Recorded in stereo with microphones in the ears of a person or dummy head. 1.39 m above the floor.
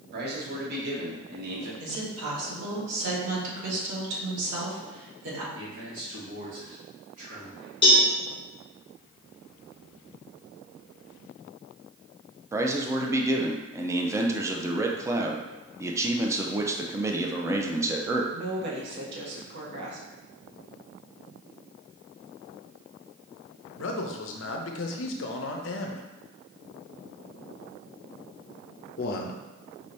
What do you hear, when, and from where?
0.1 s a man speaking: 65° right (ahead or behind), 1.2 m
1.8 s a woman speaking: 85° right, 1.7 m
5.5 s a man speaking: 35° right (ahead or behind), 1.8 m
7.8 s a cowbell: 35° left (ahead or behind), 1.2 m
12.5 s a man speaking: 20° right (ahead or behind), 0.5 m
18.3 s a woman speaking: 70° right (ahead or behind), 1.1 m
23.8 s a man speaking: 65° left (ahead or behind), 0.6 m
29.0 s a man speaking: 40° left (ahead or behind), 0.5 m